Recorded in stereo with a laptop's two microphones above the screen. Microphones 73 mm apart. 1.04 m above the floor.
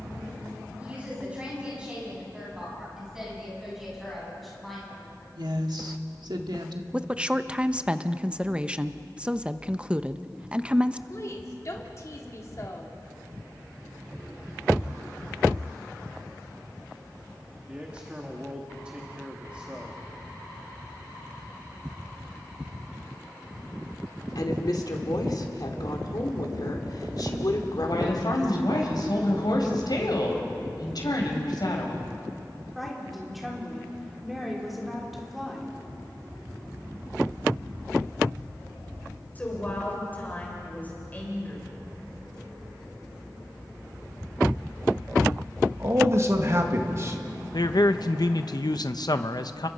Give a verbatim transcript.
Uses a transient shading in the third bar instead of the appoggiatura which might have. Yes, said Danton. With but short time spent in consideration, so Zeb concluded, and commenced. Please, don't tease me so. The external world will take care of itself. And if Mister Boyce had gone home with her, she would have grown. Why, the farmer's wife has sold her horse's tail and turned in her saddle. Frightened and trembling, Mary was about to fly. So Wildthyme was angry. All this unhappiness. They are very convenient to use in summer as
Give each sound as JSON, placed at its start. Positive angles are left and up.
{"t": 0.8, "sound": "a woman speaking", "side_deg": -20, "distance_m": 8.0}
{"t": 5.4, "sound": "a woman speaking", "side_deg": -75, "distance_m": 1.9}
{"t": 6.9, "sound": "a woman speaking", "side_deg": -15, "distance_m": 0.9}
{"t": 11.1, "sound": "a woman speaking", "side_deg": 45, "distance_m": 2.5}
{"t": 17.7, "sound": "a man speaking", "side_deg": -15, "distance_m": 1.5}
{"t": 24.4, "sound": "a woman speaking", "side_deg": 60, "distance_m": 3.0}
{"t": 27.9, "sound": "a woman speaking", "side_deg": 65, "distance_m": 4.5}
{"t": 32.8, "sound": "a woman speaking", "side_deg": 0, "distance_m": 3.5}
{"t": 39.4, "sound": "a woman speaking", "side_deg": 25, "distance_m": 4.0}
{"t": 45.6, "sound": "a man speaking", "side_deg": -40, "distance_m": 1.7}
{"t": 47.5, "sound": "a man speaking", "side_deg": 65, "distance_m": 0.8}